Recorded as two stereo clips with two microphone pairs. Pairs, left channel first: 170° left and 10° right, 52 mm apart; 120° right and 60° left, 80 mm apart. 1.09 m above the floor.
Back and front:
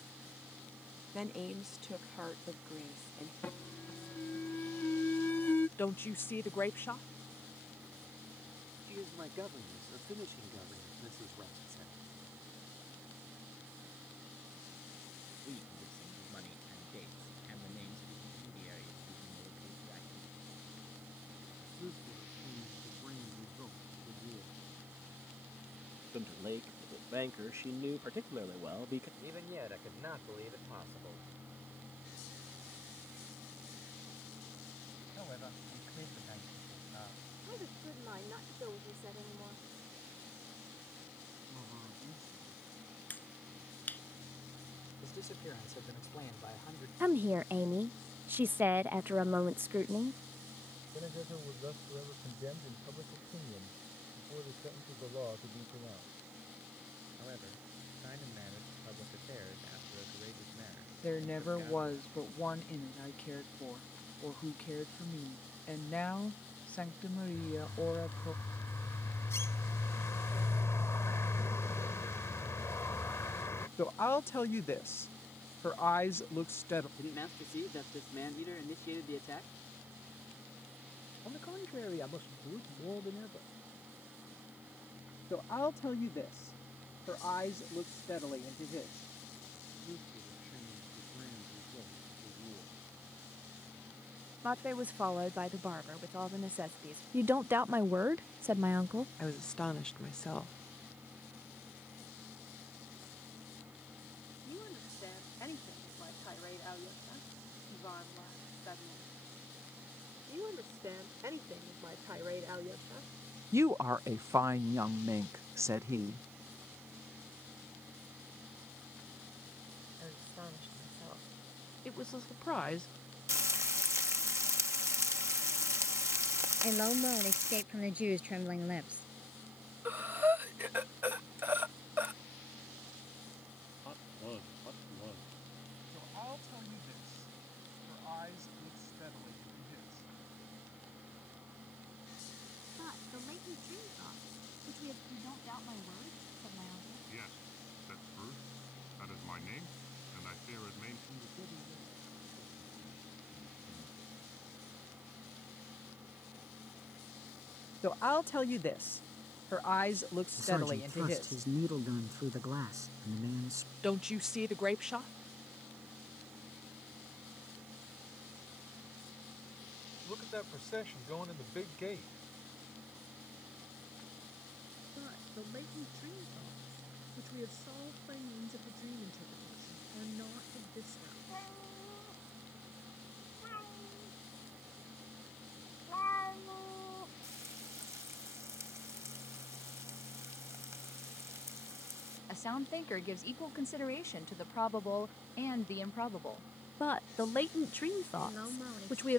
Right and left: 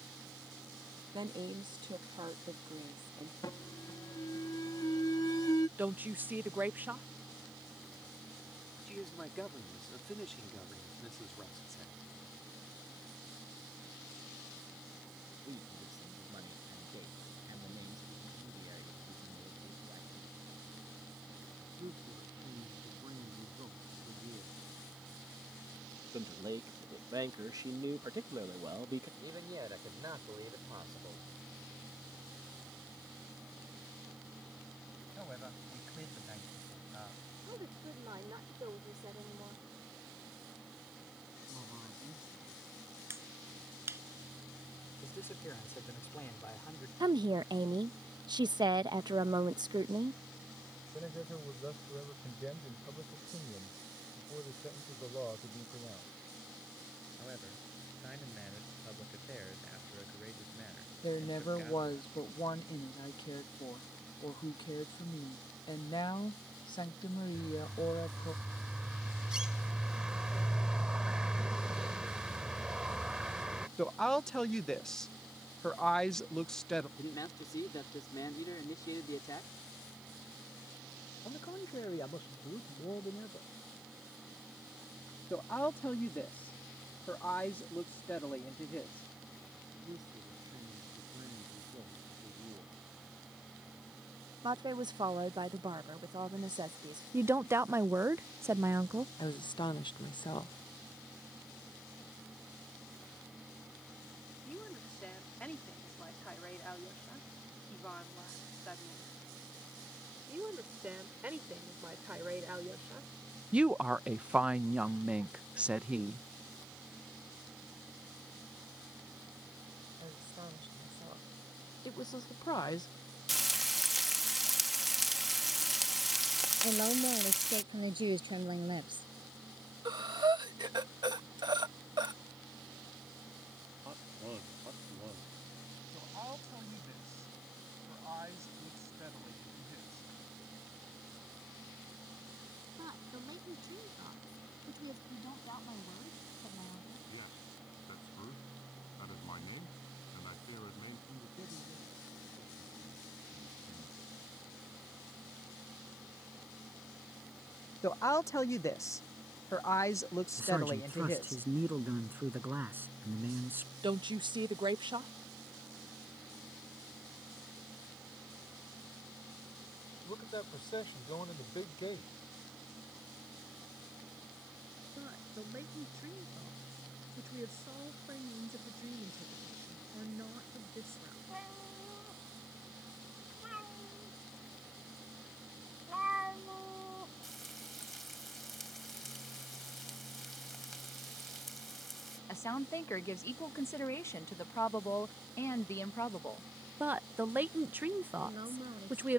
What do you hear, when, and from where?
1.1 s a woman speaking: 75° left
3.4 s an alarm: 145° right
5.8 s a woman speaking: 130° left
8.8 s a man speaking: 35° right
15.4 s a man speaking: 100° left
21.8 s a man speaking: 70° left
26.1 s a man speaking: 20° left
29.2 s a man speaking: 25° left
35.2 s a man speaking: 155° left
37.5 s a woman speaking: 30° left
41.5 s a man speaking: 15° right
43.1 s a finger snap: 120° left
45.0 s a man speaking: straight behind
47.0 s a woman speaking: 40° left
50.9 s a man speaking: 30° right
57.2 s a man speaking: 25° right
61.0 s a woman speaking: 125° right
67.3 s a bird: 140° left
73.8 s a woman speaking: 160° left
77.0 s a man speaking: 155° right
81.2 s a man speaking: 145° right
85.3 s a woman speaking: 175° left
89.8 s a man speaking: 100° left
94.4 s a woman speaking: 50° left
97.1 s a woman speaking: 20° left
99.2 s a woman speaking: 110° right
104.5 s a woman speaking: 170° left
110.3 s a woman speaking: 10° right
113.5 s a woman speaking: 10° right
120.0 s a woman speaking: 50° left
121.8 s a woman speaking: 120° right
123.3 s frying: 25° right
126.6 s a woman speaking: 60° left
129.8 s breathing: 40° left
133.8 s a man speaking: 115° left
135.9 s a woman speaking: 10° left
142.8 s a woman speaking: 30° left
145.1 s a woman speaking: 145° right
147.1 s a man speaking: 115° right
151.1 s a man speaking: 35° left
157.8 s a woman speaking: 155° right
160.4 s a man speaking: 5° right
163.8 s a woman speaking: 70° left
170.1 s a man speaking: 110° right
175.0 s a woman speaking: 5° left
181.3 s a cat meowing: 140° left
187.2 s frying: 30° right
192.3 s a woman speaking: 170° right
196.8 s a woman speaking: 125° left
198.2 s a woman speaking: 70° left